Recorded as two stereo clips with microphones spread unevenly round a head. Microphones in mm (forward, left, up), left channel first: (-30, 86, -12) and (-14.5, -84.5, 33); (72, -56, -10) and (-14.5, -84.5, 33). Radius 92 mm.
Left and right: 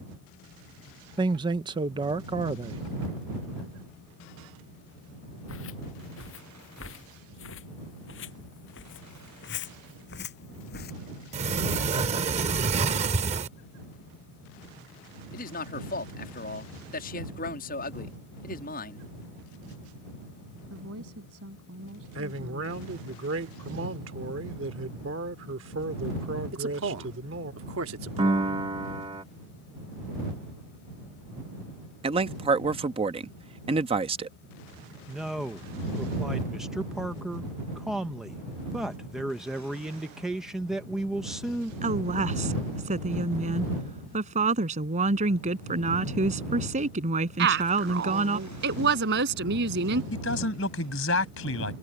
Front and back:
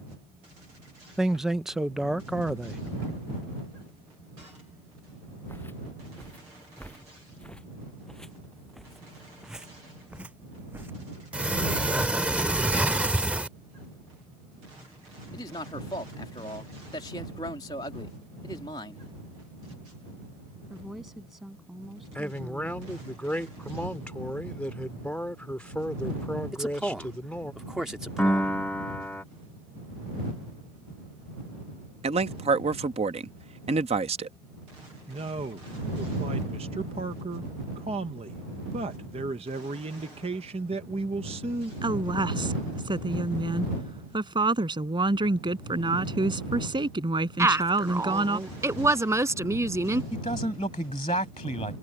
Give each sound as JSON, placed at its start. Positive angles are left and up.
{"t": 1.2, "sound": "a man speaking", "azimuth_deg": -20}
{"t": 5.5, "sound": "footsteps", "azimuth_deg": 100}
{"t": 11.3, "sound": "a sliding door", "azimuth_deg": -110}
{"t": 15.3, "sound": "a man speaking", "azimuth_deg": 60}
{"t": 20.7, "sound": "a woman speaking", "azimuth_deg": -75}
{"t": 22.1, "sound": "a man speaking", "azimuth_deg": -55}
{"t": 26.5, "sound": "a man speaking", "azimuth_deg": -70}
{"t": 28.2, "sound": "a piano", "azimuth_deg": -15}
{"t": 32.0, "sound": "a man speaking", "azimuth_deg": -145}
{"t": 35.1, "sound": "a man speaking", "azimuth_deg": 175}
{"t": 41.8, "sound": "a woman speaking", "azimuth_deg": -135}
{"t": 47.4, "sound": "a woman speaking", "azimuth_deg": -105}
{"t": 50.1, "sound": "a man speaking", "azimuth_deg": 75}